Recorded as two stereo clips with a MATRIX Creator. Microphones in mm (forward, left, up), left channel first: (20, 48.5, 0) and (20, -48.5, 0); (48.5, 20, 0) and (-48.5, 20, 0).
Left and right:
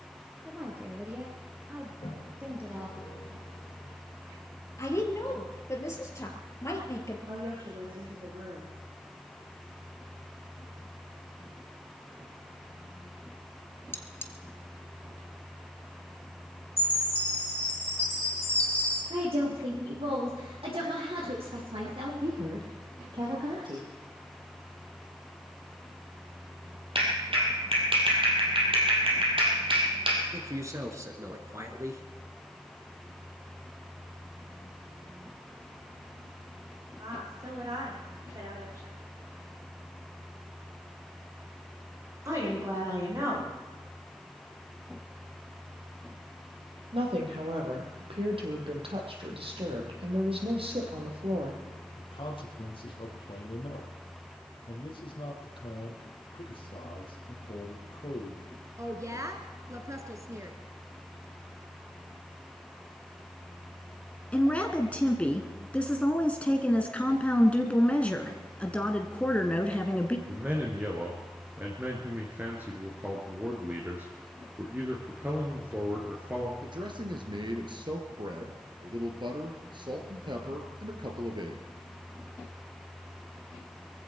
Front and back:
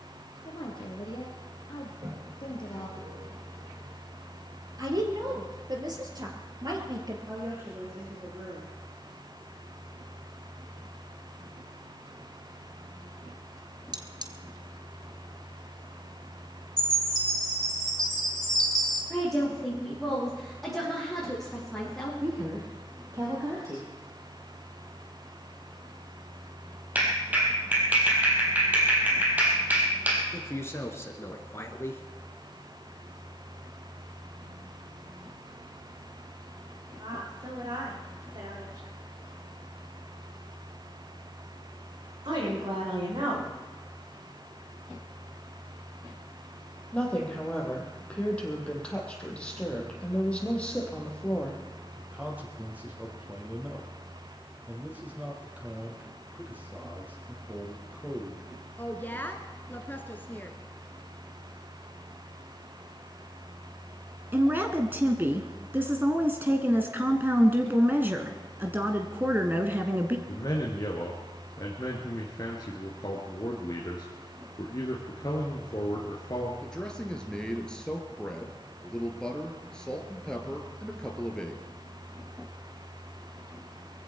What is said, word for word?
Come on, Olivia. I've been to that. I didn't know, but Missus Chuck might make it tell your kittens into the room. I don't think we will. I don't know how to express myself. You can. Cavalcanti. Think for yourself, said Noah quietly. Ah, so would I, said Alicia. I am glad I know. Nothing, however, appeared to have been touched or disturbed, and there was no soot on the floor. Consequences are plain enough, and this is not the time to criticize the whole code. Oh yeah? LaPresto sneered. In Rapid Tempe, this is always taken as compound duple measure, a dotted quarter note having a beat. The men in yellow, and men whom he fancied were called ward leaders, were either propelling them forward or following. The dressing is made of soaked bread, a little butter, salt and pepper, and a couple of eggs.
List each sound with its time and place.
0.5 s a woman speaking: 20° right, 3 m
1.9 s a toilet flushing: 125° left, 5.5 m
4.8 s a woman speaking: 145° left, 3.5 m
7.3 s a woman speaking: 120° right, 4 m
13.9 s cutlery clinking: 150° left, 1.3 m
16.8 s a chime: 90° left, 5 m
19.1 s a woman speaking: 85° right, 5.5 m
22.2 s a woman speaking: 125° right, 3.5 m
26.9 s a clap: 105° right, 4 m
30.3 s a man speaking: 50° right, 1.9 m
37.0 s a woman speaking: 140° right, 7 m
42.2 s a woman speaking: 145° right, 9 m
46.9 s a woman speaking: 75° right, 4 m
52.0 s a man speaking: 110° left, 4.5 m
58.8 s a woman speaking: 60° right, 1.6 m
64.3 s a woman speaking: 145° left, 1.4 m
70.3 s a man speaking: 25° right, 2.5 m
76.6 s a man speaking: 80° right, 2.5 m